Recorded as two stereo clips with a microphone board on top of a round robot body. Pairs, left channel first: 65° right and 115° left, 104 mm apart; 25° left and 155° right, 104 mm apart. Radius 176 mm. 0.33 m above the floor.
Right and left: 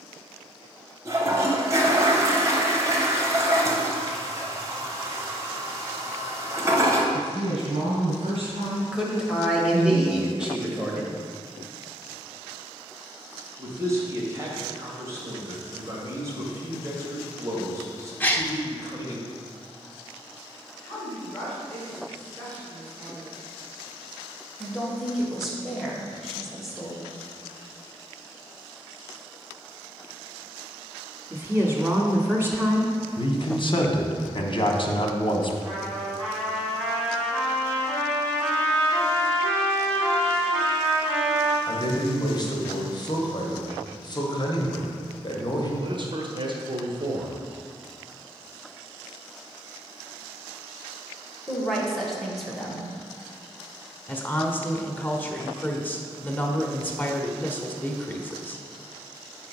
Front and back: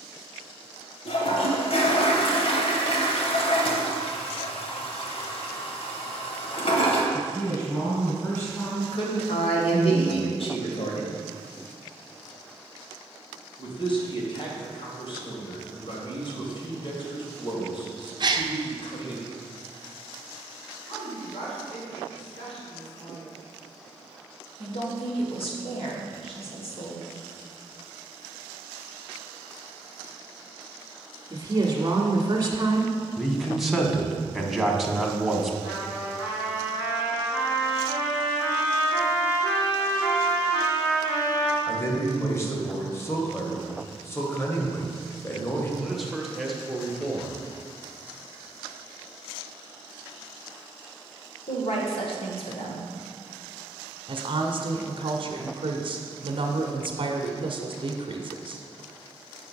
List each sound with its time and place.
1.1 s a toilet flushing: 50° left, 1.0 m
7.1 s a woman speaking: 95° left, 3 m
8.9 s a man speaking: 30° left, 2.0 m
13.6 s a man speaking: 55° left, 2 m
18.2 s a gasp: 135° right, 0.9 m
20.8 s a woman speaking: 10° left, 2 m
24.6 s a woman speaking: 25° left, 2.5 m
31.3 s a woman speaking: 170° left, 1.7 m
33.2 s a man speaking: 70° right, 1.3 m
35.6 s a trumpet: 40° left, 3 m
41.7 s a man speaking: 35° right, 1.6 m
45.8 s a man speaking: 115° left, 1.4 m
51.5 s a woman speaking: 20° left, 1.8 m
54.1 s a woman speaking: 140° right, 1.3 m